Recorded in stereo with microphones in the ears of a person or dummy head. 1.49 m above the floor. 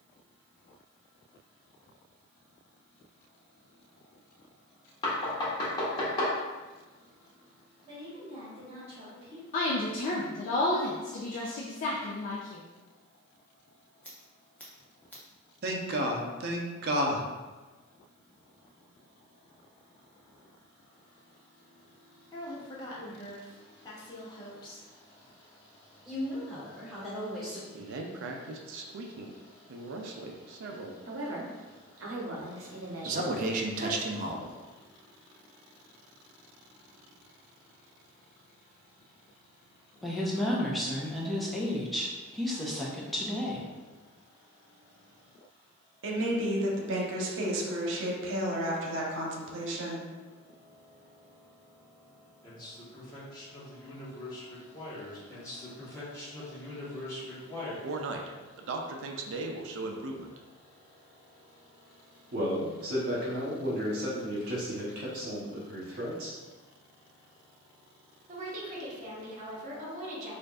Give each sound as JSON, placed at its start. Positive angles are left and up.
{"t": 5.0, "sound": "knocking", "side_deg": 30, "distance_m": 1.4}
{"t": 7.9, "sound": "a woman speaking", "side_deg": -35, "distance_m": 1.5}
{"t": 9.5, "sound": "a woman speaking", "side_deg": 45, "distance_m": 0.5}
{"t": 14.0, "sound": "scissors", "side_deg": 10, "distance_m": 0.7}
{"t": 15.6, "sound": "a man speaking", "side_deg": -60, "distance_m": 0.6}
{"t": 22.3, "sound": "a woman speaking", "side_deg": 30, "distance_m": 1.1}
{"t": 26.1, "sound": "a woman speaking", "side_deg": 0, "distance_m": 1.9}
{"t": 27.7, "sound": "a man speaking", "side_deg": -75, "distance_m": 0.5}
{"t": 31.1, "sound": "a woman speaking", "side_deg": -70, "distance_m": 0.8}
{"t": 33.0, "sound": "a man speaking", "side_deg": -50, "distance_m": 0.5}
{"t": 40.0, "sound": "a woman speaking", "side_deg": 0, "distance_m": 0.8}
{"t": 46.0, "sound": "a woman speaking", "side_deg": -75, "distance_m": 1.0}
{"t": 52.4, "sound": "a man speaking", "side_deg": 30, "distance_m": 1.4}
{"t": 55.3, "sound": "a man speaking", "side_deg": 20, "distance_m": 1.3}
{"t": 57.8, "sound": "a man speaking", "side_deg": -75, "distance_m": 0.5}
{"t": 62.3, "sound": "a man speaking", "side_deg": -55, "distance_m": 1.1}
{"t": 68.3, "sound": "a woman speaking", "side_deg": -45, "distance_m": 1.3}